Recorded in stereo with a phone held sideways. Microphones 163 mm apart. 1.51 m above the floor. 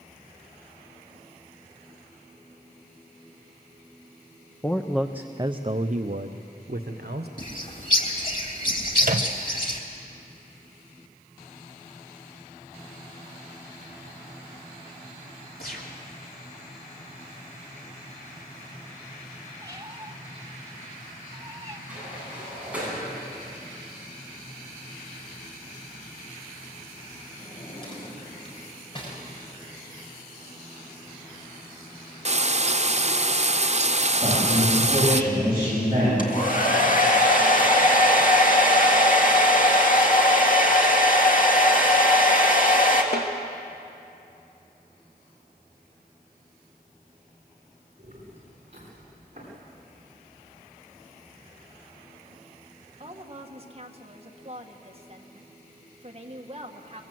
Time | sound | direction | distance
4.6 | a man speaking | 15° left (ahead or behind) | 0.8 m
7.4 | a bird | 60° left (ahead or behind) | 3 m
9.0 | a microwave | 60° right (ahead or behind) | 0.9 m
15.6 | a gunshot | 70° left (ahead or behind) | 3 m
19.6 | a squeak | 25° right (ahead or behind) | 1.7 m
21.9 | a sliding door | 10° right (ahead or behind) | 10 m
27.4 | a drawer | 30° left (ahead or behind) | 5.5 m
32.2 | frying | 45° right (ahead or behind) | 0.6 m
34.2 | a man speaking | 30° right (ahead or behind) | 9.5 m
36.2 | a hair dryer | 60° left (ahead or behind) | 2 m
43.1 | a snare drum | 80° left | 1.0 m
48.0 | footsteps | 45° right (ahead or behind) | 9.5 m
53.0 | a woman speaking | 40° right (ahead or behind) | 1.8 m